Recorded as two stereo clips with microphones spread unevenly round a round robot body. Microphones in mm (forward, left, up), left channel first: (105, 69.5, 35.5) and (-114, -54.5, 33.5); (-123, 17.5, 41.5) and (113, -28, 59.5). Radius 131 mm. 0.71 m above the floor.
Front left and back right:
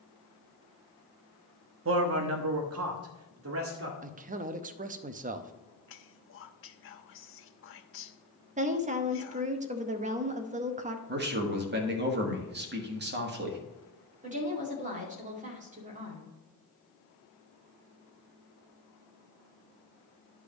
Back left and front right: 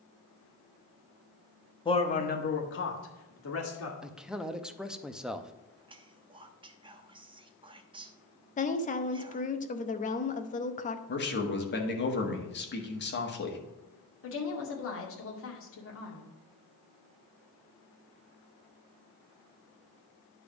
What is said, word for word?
Four of our number were caught, but the rest got... I cannot express myself. Do you want to know a secret? Funny silence broods over the realm of little cot... Mercer was bending over me, speaking softly. Virginia was obliged to hold fast to her arm.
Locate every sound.
1.9 s a man speaking: 125° right, 1.1 m; by 3.9 s 175° left, 2 m
4.0 s a man speaking: 100° right, 0.6 m
5.9 s whispering: 60° left, 0.9 m
8.6 s a woman speaking: 175° left, 0.9 m
11.1 s a man speaking: straight behind, 1.6 m
14.2 s a woman speaking: 150° left, 2 m